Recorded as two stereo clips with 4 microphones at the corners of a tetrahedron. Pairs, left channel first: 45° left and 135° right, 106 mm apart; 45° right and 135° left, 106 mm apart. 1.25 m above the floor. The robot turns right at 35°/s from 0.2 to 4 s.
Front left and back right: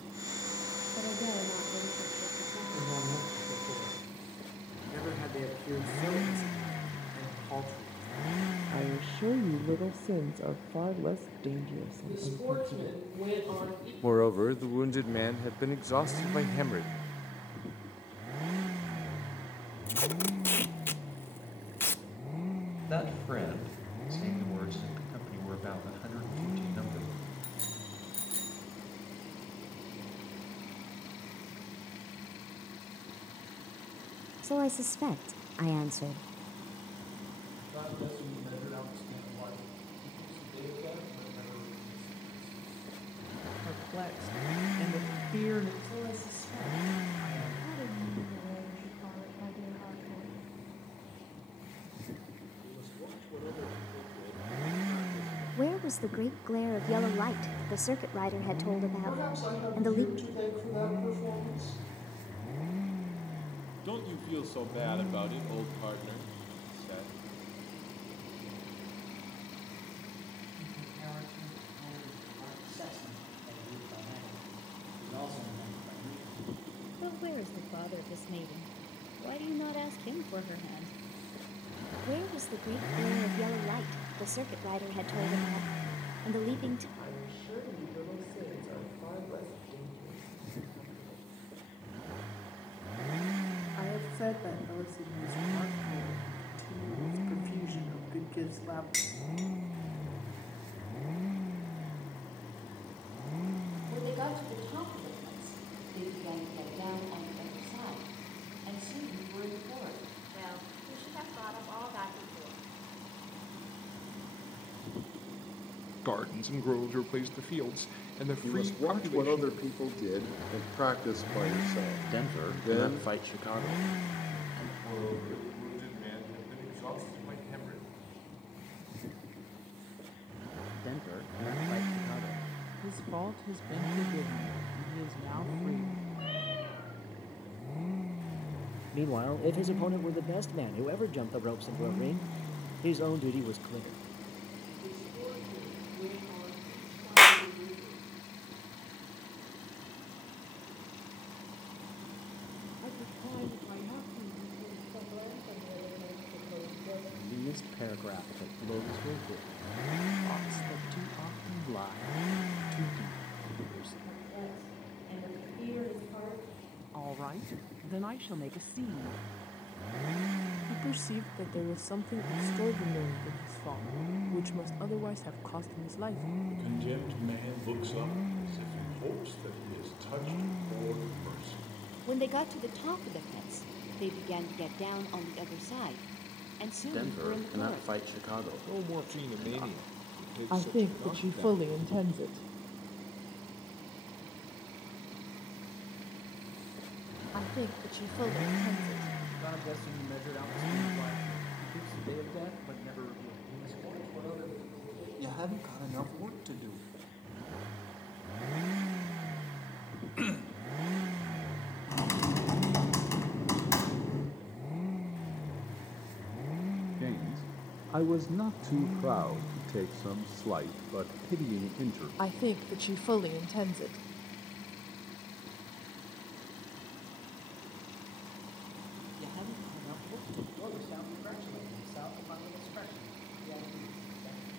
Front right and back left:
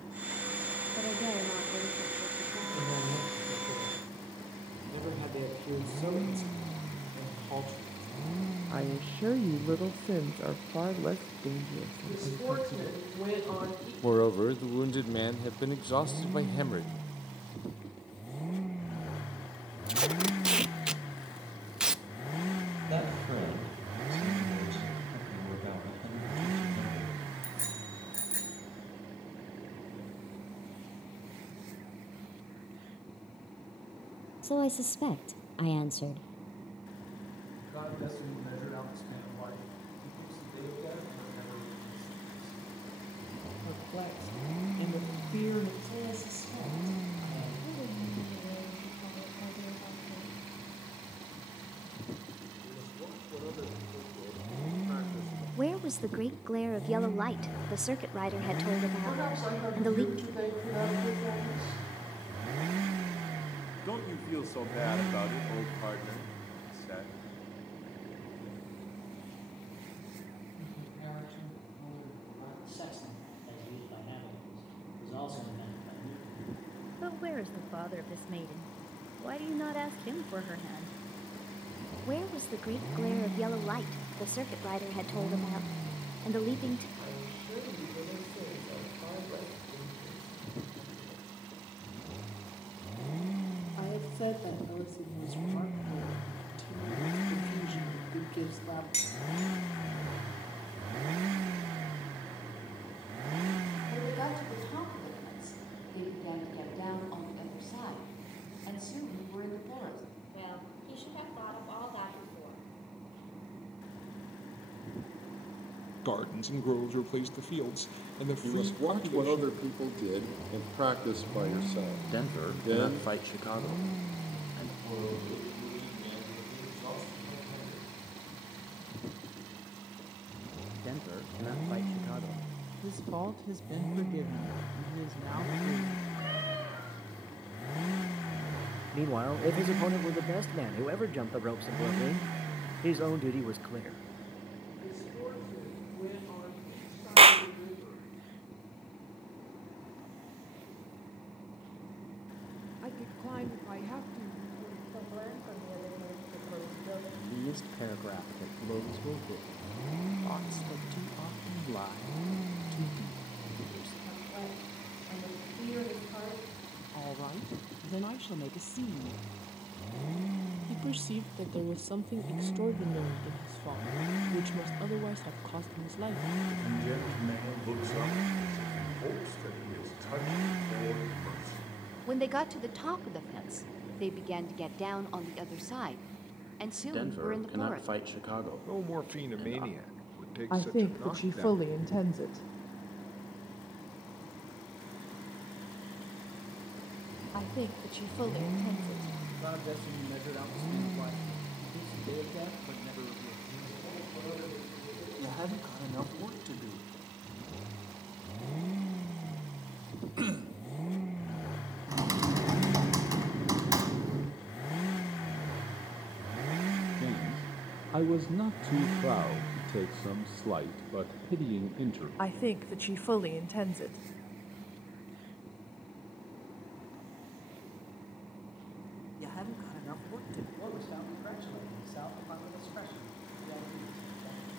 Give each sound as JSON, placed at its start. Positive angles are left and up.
{"t": 1.0, "sound": "a woman speaking", "azimuth_deg": 10, "distance_m": 2.5}
{"t": 2.5, "sound": "a man speaking", "azimuth_deg": -95, "distance_m": 4.5}
{"t": 4.9, "sound": "a man speaking", "azimuth_deg": 115, "distance_m": 3.0}
{"t": 8.7, "sound": "a woman speaking", "azimuth_deg": -150, "distance_m": 0.6}
{"t": 12.1, "sound": "a woman speaking", "azimuth_deg": -145, "distance_m": 6.5}
{"t": 14.0, "sound": "a man speaking", "azimuth_deg": -15, "distance_m": 0.6}
{"t": 19.9, "sound": "tape being pulled", "azimuth_deg": 60, "distance_m": 0.5}
{"t": 22.9, "sound": "a man speaking", "azimuth_deg": 125, "distance_m": 6.5}
{"t": 27.4, "sound": "a bicycle bell", "azimuth_deg": -155, "distance_m": 6.0}
{"t": 34.4, "sound": "a woman speaking", "azimuth_deg": -70, "distance_m": 0.5}
{"t": 37.7, "sound": "a man speaking", "azimuth_deg": -95, "distance_m": 8.5}
{"t": 43.6, "sound": "a woman speaking", "azimuth_deg": -40, "distance_m": 2.0}
{"t": 45.8, "sound": "a woman speaking", "azimuth_deg": 120, "distance_m": 6.5}
{"t": 47.6, "sound": "a woman speaking", "azimuth_deg": -20, "distance_m": 2.5}
{"t": 52.6, "sound": "a man speaking", "azimuth_deg": 70, "distance_m": 4.0}
{"t": 55.6, "sound": "a woman speaking", "azimuth_deg": 60, "distance_m": 0.5}
{"t": 59.0, "sound": "a woman speaking", "azimuth_deg": 55, "distance_m": 9.0}
{"t": 63.9, "sound": "a man speaking", "azimuth_deg": 20, "distance_m": 2.0}
{"t": 70.5, "sound": "a woman speaking", "azimuth_deg": -50, "distance_m": 8.5}
{"t": 72.6, "sound": "a man speaking", "azimuth_deg": -85, "distance_m": 4.0}
{"t": 77.0, "sound": "a woman speaking", "azimuth_deg": 60, "distance_m": 0.9}
{"t": 82.0, "sound": "a woman speaking", "azimuth_deg": -120, "distance_m": 1.0}
{"t": 87.0, "sound": "a woman speaking", "azimuth_deg": 90, "distance_m": 6.0}
{"t": 93.8, "sound": "a woman speaking", "azimuth_deg": -20, "distance_m": 3.5}
{"t": 98.9, "sound": "dishes clattering", "azimuth_deg": -45, "distance_m": 4.0}
{"t": 103.9, "sound": "a woman speaking", "azimuth_deg": -90, "distance_m": 8.0}
{"t": 110.3, "sound": "a woman speaking", "azimuth_deg": -60, "distance_m": 6.5}
{"t": 116.0, "sound": "a man speaking", "azimuth_deg": -30, "distance_m": 0.9}
{"t": 118.4, "sound": "a man speaking", "azimuth_deg": 100, "distance_m": 1.5}
{"t": 122.0, "sound": "a man speaking", "azimuth_deg": 0, "distance_m": 1.3}
{"t": 124.8, "sound": "a man speaking", "azimuth_deg": 115, "distance_m": 7.0}
{"t": 130.8, "sound": "a man speaking", "azimuth_deg": 95, "distance_m": 0.8}
{"t": 132.8, "sound": "a woman speaking", "azimuth_deg": -175, "distance_m": 0.5}
{"t": 136.2, "sound": "a cat meowing", "azimuth_deg": 75, "distance_m": 5.0}
{"t": 138.9, "sound": "a man speaking", "azimuth_deg": 60, "distance_m": 0.7}
{"t": 144.8, "sound": "a woman speaking", "azimuth_deg": -105, "distance_m": 4.5}
{"t": 147.2, "sound": "a clap", "azimuth_deg": 135, "distance_m": 0.6}
{"t": 152.8, "sound": "a woman speaking", "azimuth_deg": 50, "distance_m": 1.6}
{"t": 154.9, "sound": "a woman speaking", "azimuth_deg": -160, "distance_m": 5.0}
{"t": 157.1, "sound": "a woman speaking", "azimuth_deg": 0, "distance_m": 1.2}
{"t": 164.0, "sound": "a woman speaking", "azimuth_deg": 35, "distance_m": 6.0}
{"t": 166.9, "sound": "a woman speaking", "azimuth_deg": -60, "distance_m": 0.5}
{"t": 170.7, "sound": "a woman speaking", "azimuth_deg": 115, "distance_m": 0.6}
{"t": 176.5, "sound": "a man speaking", "azimuth_deg": -165, "distance_m": 4.5}
{"t": 182.1, "sound": "a woman speaking", "azimuth_deg": 50, "distance_m": 0.9}
{"t": 186.8, "sound": "a man speaking", "azimuth_deg": 175, "distance_m": 1.7}
{"t": 188.7, "sound": "a man speaking", "azimuth_deg": -150, "distance_m": 1.2}
{"t": 190.5, "sound": "a woman speaking", "azimuth_deg": -95, "distance_m": 0.7}
{"t": 197.3, "sound": "a woman speaking", "azimuth_deg": -5, "distance_m": 1.9}
{"t": 199.4, "sound": "a man speaking", "azimuth_deg": 100, "distance_m": 1.7}
{"t": 203.5, "sound": "a man speaking", "azimuth_deg": -90, "distance_m": 9.5}
{"t": 205.2, "sound": "a man speaking", "azimuth_deg": 180, "distance_m": 3.0}
{"t": 210.2, "sound": "throat clearing", "azimuth_deg": 120, "distance_m": 0.8}
{"t": 211.9, "sound": "typing on a keyboard", "azimuth_deg": 95, "distance_m": 1.4}
{"t": 217.0, "sound": "a man speaking", "azimuth_deg": 165, "distance_m": 0.7}
{"t": 222.2, "sound": "a woman speaking", "azimuth_deg": 15, "distance_m": 0.6}
{"t": 229.2, "sound": "a man speaking", "azimuth_deg": -110, "distance_m": 1.8}
{"t": 230.6, "sound": "a man speaking", "azimuth_deg": 0, "distance_m": 6.5}